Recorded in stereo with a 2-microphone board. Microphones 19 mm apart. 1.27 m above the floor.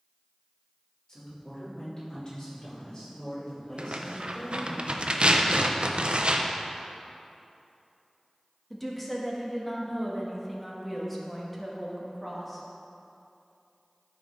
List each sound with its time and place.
1.1 s a woman speaking: 45° left (ahead or behind), 3 m; by 4.8 s 50° left (ahead or behind), 7 m
3.8 s tearing paper: 65° right (ahead or behind), 0.6 m
8.7 s a woman speaking: 5° left (ahead or behind), 1.5 m